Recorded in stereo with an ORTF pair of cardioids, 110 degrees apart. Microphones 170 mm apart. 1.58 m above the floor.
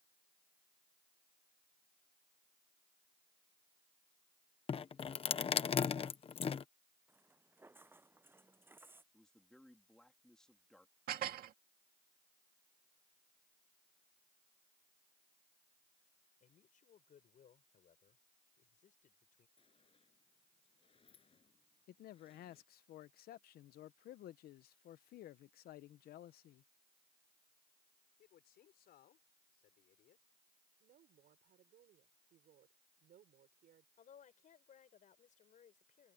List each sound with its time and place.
4.7 s dripping: 35° left
7.1 s footsteps: 15° right
9.1 s a man speaking: 5° left
11.1 s dishes clattering: 65° right
16.4 s a man speaking: 50° left
19.6 s a sliding door: 35° left
21.9 s a man speaking: 65° left
28.2 s a man speaking: 65° left
30.8 s a woman speaking: 60° right
34.0 s a woman speaking: 50° left